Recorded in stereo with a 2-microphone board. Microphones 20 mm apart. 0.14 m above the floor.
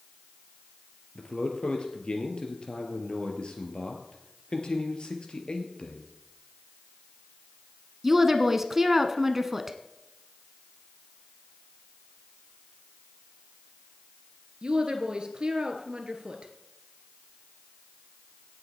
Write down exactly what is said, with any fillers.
The float from its beginning to the time when Noah disembarked continued sixty-eight days. You other boys, clear out from underfoot. You other boys, clear out from underfoot.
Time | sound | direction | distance
1.1 | a man speaking | 50° left (ahead or behind) | 2.5 m
8.0 | a woman speaking | 15° right (ahead or behind) | 1.1 m
14.6 | a woman speaking | 45° right (ahead or behind) | 2 m